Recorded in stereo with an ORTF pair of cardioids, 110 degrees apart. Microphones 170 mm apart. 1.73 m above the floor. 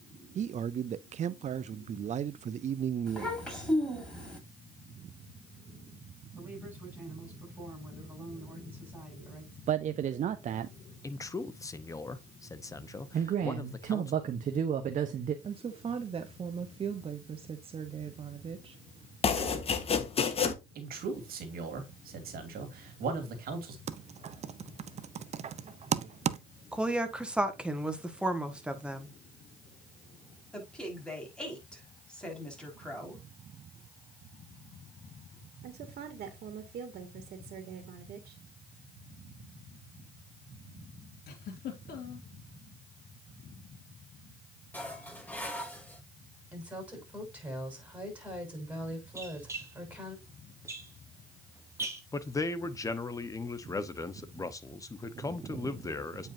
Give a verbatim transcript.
He argued that campfires would be lighted for the evening meal. Believers which animals perform, whether alone or in society, are ex- But if it is not that... In truth, senor, said Sancho, and Gran, one of the tell council... Buchan to do up, it doesn't dip... I'm so fond of that form of field labor, said Sergei Ivanovich. In truth, senor, said Sancho, one of the council's... Kolya Krasotkin was the foremost of them. The pig they ate, said Mister Crow. I'm so fond of that form of field labor, said Sergei Ivanovich. In Celtic folk tales, high tides and valley floods are counted. But they were generally English residents at Brussels who had come to live there as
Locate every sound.
0.3 s a man speaking: 40° right, 0.7 m
3.1 s a child speaking: 5° left, 7.5 m
6.3 s a man speaking: 10° right, 7 m
9.7 s a man speaking: 45° right, 0.6 m
11.0 s a man speaking: 20° left, 1.0 m
13.1 s a man speaking: 50° right, 1.1 m
15.4 s a woman speaking: 35° right, 1.0 m
19.2 s chopping: 35° left, 1.5 m
20.8 s a man speaking: 60° right, 2.5 m
23.9 s typing on a keyboard: 40° right, 0.8 m
26.7 s a woman speaking: 5° right, 1.7 m
30.5 s a woman speaking: 5° left, 5.5 m
35.6 s a woman speaking: 60° right, 2.5 m
41.3 s a giggle: 70° left, 2.5 m
44.7 s dishes clattering: 10° left, 6 m
46.5 s a woman speaking: 10° right, 6.5 m
49.1 s a squeak: 15° right, 2 m
52.1 s a man speaking: 20° left, 1.1 m